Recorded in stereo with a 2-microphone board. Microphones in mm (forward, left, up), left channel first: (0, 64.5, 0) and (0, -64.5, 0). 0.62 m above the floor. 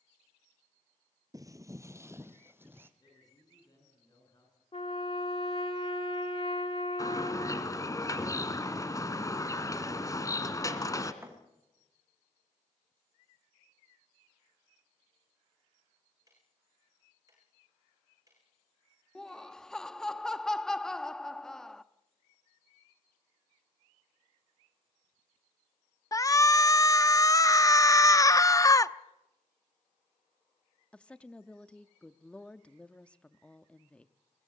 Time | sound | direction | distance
1.3 | footsteps | 25° right (ahead or behind) | 0.9 m
3.0 | a man speaking | 30° left (ahead or behind) | 8.5 m
4.7 | a trumpet | 45° left (ahead or behind) | 1.7 m
7.0 | a bird | 25° left (ahead or behind) | 1.6 m
11.2 | a thud | 20° right (ahead or behind) | 4.5 m
16.3 | ticking | 25° right (ahead or behind) | 9 m
19.1 | laughter | 5° left (ahead or behind) | 0.8 m
26.1 | a shout | 25° left (ahead or behind) | 0.6 m
30.9 | a woman speaking | 10° left (ahead or behind) | 0.8 m